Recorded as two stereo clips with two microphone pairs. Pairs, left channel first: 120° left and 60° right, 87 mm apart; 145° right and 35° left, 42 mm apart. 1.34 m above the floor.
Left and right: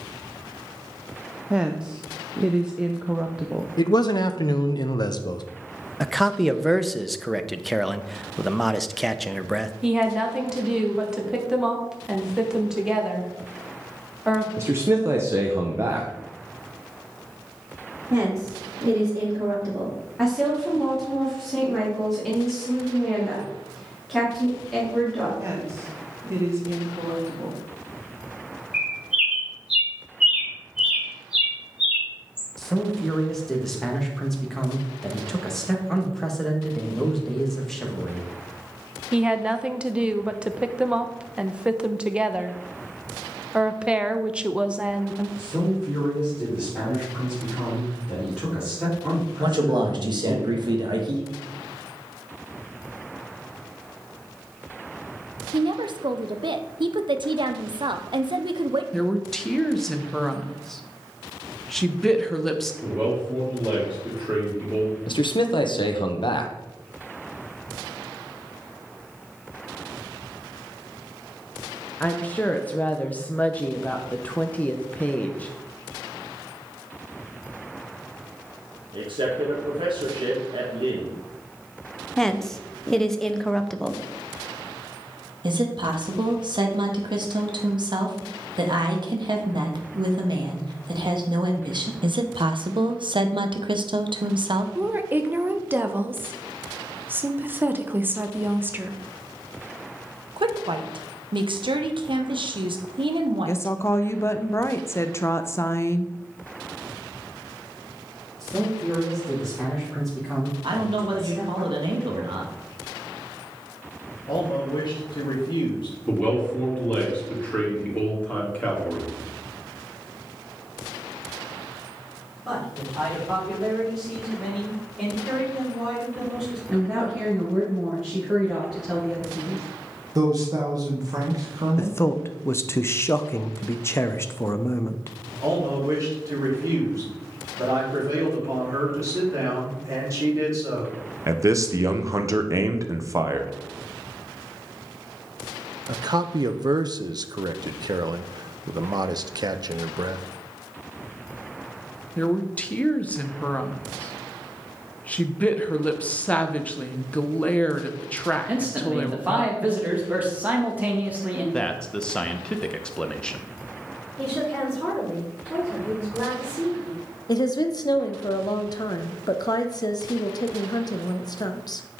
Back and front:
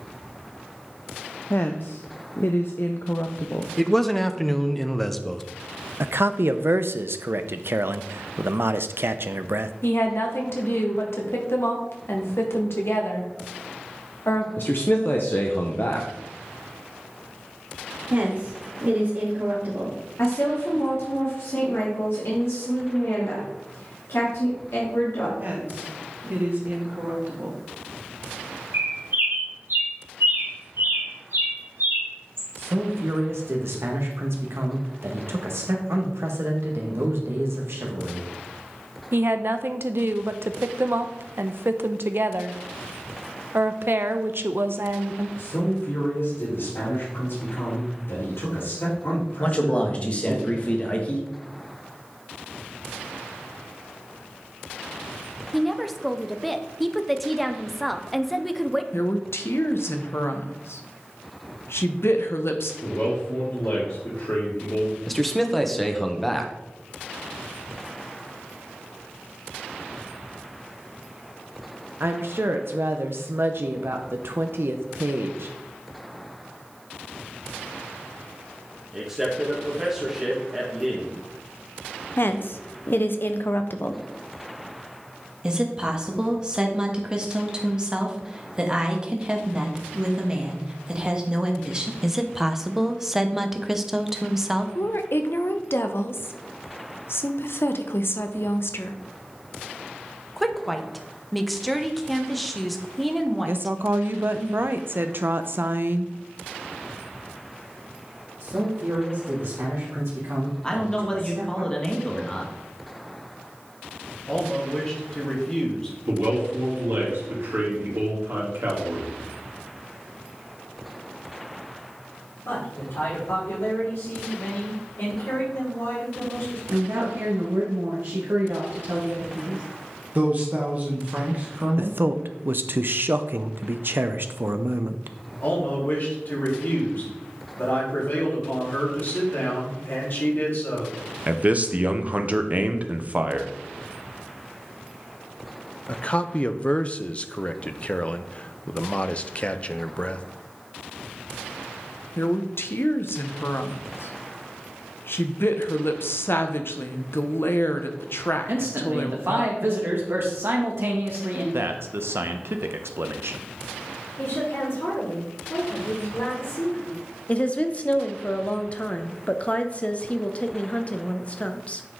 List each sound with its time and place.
1.5 s a woman speaking: 140° right, 0.5 m
3.8 s a man speaking: 130° left, 0.7 m
6.0 s a man speaking: 35° left, 0.5 m
9.8 s a woman speaking: 140° right, 1.7 m
14.6 s a man speaking: 115° right, 0.8 m
18.1 s a woman speaking: 5° right, 2.5 m
20.2 s a woman speaking: 150° right, 2.5 m
25.4 s a woman speaking: 5° right, 2.5 m
28.7 s a bird: 20° left, 2.5 m
32.6 s a man speaking: 35° left, 1.7 m
39.1 s a woman speaking: 20° left, 0.7 m
45.4 s a man speaking: 140° right, 4 m
49.4 s a man speaking: 90° right, 1.6 m
55.5 s a woman speaking: 55° right, 0.7 m
58.9 s a woman speaking: 155° right, 1.0 m
62.8 s a man speaking: 125° right, 3 m
65.1 s a man speaking: 130° left, 1.0 m
72.0 s a woman speaking: 50° left, 0.6 m
78.9 s a man speaking: 45° right, 1.7 m
82.2 s a woman speaking: 155° right, 0.8 m
85.4 s a woman speaking: 35° right, 1.5 m
92.0 s a woman speaking: 45° right, 0.9 m
94.8 s a woman speaking: 125° right, 0.8 m
100.4 s a woman speaking: 55° right, 0.9 m
103.5 s a woman speaking: 65° left, 0.6 m
108.4 s a man speaking: 30° left, 2.5 m
110.6 s a man speaking: 75° right, 1.4 m
114.3 s a man speaking: 145° left, 1.5 m
116.1 s a man speaking: 50° left, 3 m
122.5 s a man speaking: 145° right, 4.5 m
126.7 s a woman speaking: 25° left, 1.9 m
130.2 s a man speaking: 15° right, 1.2 m
131.8 s a man speaking: 65° left, 0.6 m
135.4 s a man speaking: 110° right, 3.5 m
141.3 s a man speaking: 15° right, 0.8 m
145.9 s a man speaking: 90° right, 0.5 m
152.2 s a woman speaking: 165° right, 0.8 m
158.5 s a man speaking: 10° left, 2 m
161.5 s a man speaking: 45° left, 0.8 m
164.2 s a woman speaking: 145° right, 4.5 m
167.3 s a woman speaking: 155° left, 0.7 m